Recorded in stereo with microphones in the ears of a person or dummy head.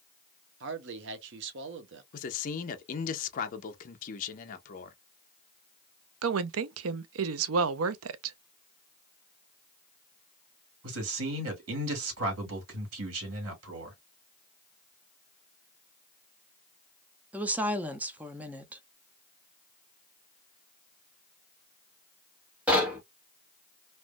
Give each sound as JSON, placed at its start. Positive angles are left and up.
{"t": 0.6, "sound": "a man speaking", "side_deg": -60, "distance_m": 0.9}
{"t": 2.1, "sound": "a man speaking", "side_deg": 45, "distance_m": 0.8}
{"t": 6.2, "sound": "a woman speaking", "side_deg": -80, "distance_m": 0.5}
{"t": 10.8, "sound": "a man speaking", "side_deg": -80, "distance_m": 2.5}
{"t": 17.3, "sound": "a woman speaking", "side_deg": -5, "distance_m": 0.5}
{"t": 22.7, "sound": "knocking", "side_deg": -10, "distance_m": 1.4}